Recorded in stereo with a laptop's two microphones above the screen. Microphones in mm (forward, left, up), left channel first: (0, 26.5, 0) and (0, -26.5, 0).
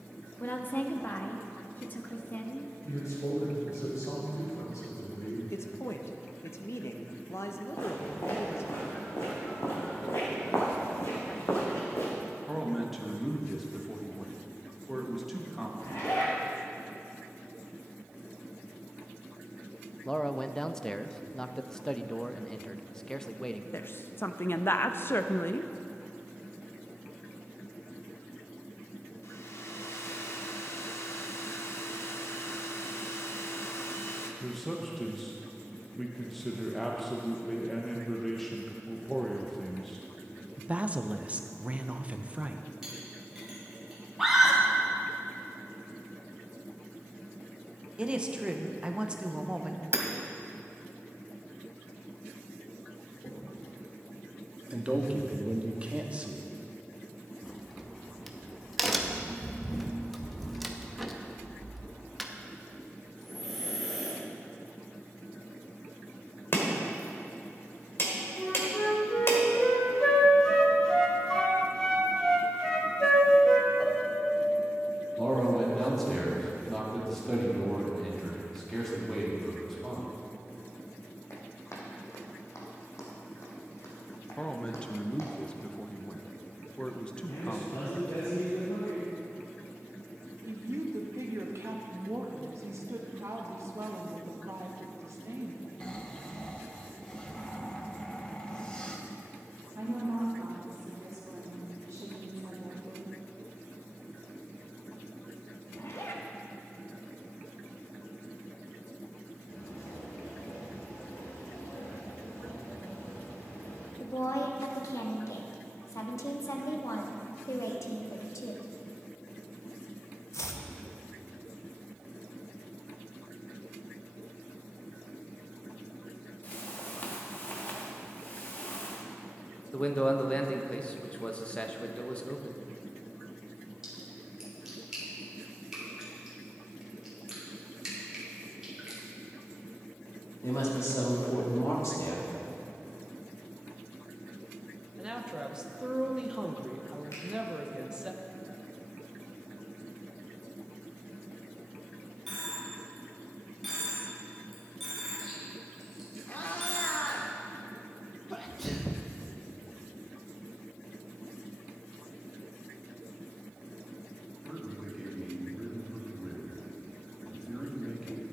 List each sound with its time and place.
0.4 s a woman speaking: 40° left (ahead or behind), 1.2 m
2.9 s a man speaking: 85° left, 4 m
5.5 s a man speaking: 60° left (ahead or behind), 0.8 m
7.8 s footsteps: 60° left (ahead or behind), 4 m; by 12.1 s 70° left (ahead or behind), 4 m
12.5 s a man speaking: 5° right (ahead or behind), 0.8 m
15.8 s a zipper: 65° left (ahead or behind), 2.5 m
20.1 s a man speaking: 15° left (ahead or behind), 0.6 m
23.7 s a woman speaking: 50° left (ahead or behind), 0.6 m
29.2 s a hair dryer: 60° left (ahead or behind), 0.9 m
34.4 s a man speaking: 5° left (ahead or behind), 0.6 m
40.6 s a woman speaking: 25° right (ahead or behind), 0.5 m
42.8 s a clink: 10° right (ahead or behind), 3.5 m
44.2 s a scream: 5° right (ahead or behind), 2 m
48.0 s a woman speaking: 20° right (ahead or behind), 0.8 m
49.9 s hammering: 55° right (ahead or behind), 1.3 m
53.1 s a crack: 60° left (ahead or behind), 2.5 m
54.7 s a man speaking: 25° right (ahead or behind), 1.4 m
57.4 s a crack: centre (ahead or behind), 0.6 m
63.2 s breathing: centre (ahead or behind), 1.8 m
66.5 s chopping: 50° left (ahead or behind), 2 m
68.4 s a flute: 15° left (ahead or behind), 1.9 m
73.8 s a piano: 10° left (ahead or behind), 1.0 m
75.2 s a man speaking: 5° left (ahead or behind), 1.7 m
81.3 s running footsteps: 65° left (ahead or behind), 3 m; by 85.3 s 60° left (ahead or behind), 3 m
84.4 s a man speaking: 20° left (ahead or behind), 0.8 m
87.3 s a man speaking: 80° left, 2.5 m
90.5 s a woman speaking: 65° right (ahead or behind), 1.4 m
95.8 s snoring: 20° left (ahead or behind), 0.9 m
99.8 s a woman speaking: 75° right (ahead or behind), 1.5 m
105.7 s a zipper: 60° left (ahead or behind), 1.2 m
109.5 s footsteps: 75° left (ahead or behind), 3.5 m; by 113.9 s 60° left (ahead or behind), 5 m
114.0 s a woman speaking: 80° left, 1.3 m
120.3 s chopping: 70° left (ahead or behind), 0.9 m
126.4 s a whoosh: 40° left (ahead or behind), 1.2 m
129.7 s a man speaking: 25° left (ahead or behind), 0.7 m
133.8 s a splash: 15° right (ahead or behind), 2.5 m
140.4 s a woman speaking: 75° left (ahead or behind), 2.5 m
145.0 s a man speaking: 15° right (ahead or behind), 0.8 m
147.1 s a finger snap: 70° left (ahead or behind), 3 m
152.3 s a dropped coin: centre (ahead or behind), 3 m
156.3 s a cat meowing: 35° left (ahead or behind), 0.9 m
158.3 s a sneeze: 5° left (ahead or behind), 0.5 m
164.4 s a man speaking: 10° right (ahead or behind), 1.5 m